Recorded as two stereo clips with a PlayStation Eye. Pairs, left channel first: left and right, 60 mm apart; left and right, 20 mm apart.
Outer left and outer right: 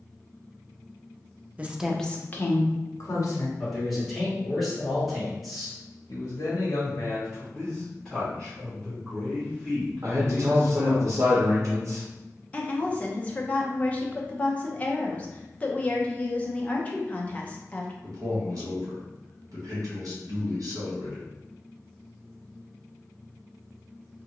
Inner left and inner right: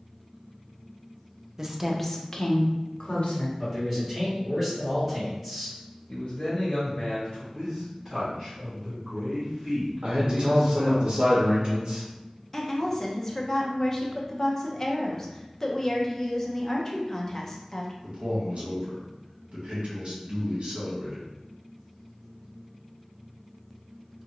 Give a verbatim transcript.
The steps came closer. But there was a taint worse than all taints. He was then a young man to his touch of the gray feet. I had to tell him some of the side arrangements. And Allison has forgotten where she put the box of arrows that we are to use in the archery contest after the poem was over. The patroness duly celebrated.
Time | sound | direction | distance
1.6 | a woman speaking | 25° right (ahead or behind) | 0.5 m
3.6 | a man speaking | centre (ahead or behind) | 1.8 m
6.1 | a man speaking | 65° left (ahead or behind) | 1.0 m
7.5 | a man speaking | 5° left (ahead or behind) | 1.6 m
10.0 | a man speaking | 55° right (ahead or behind) | 0.7 m
12.5 | a woman speaking | 25° left (ahead or behind) | 0.6 m
18.0 | a man speaking | 65° right (ahead or behind) | 1.5 m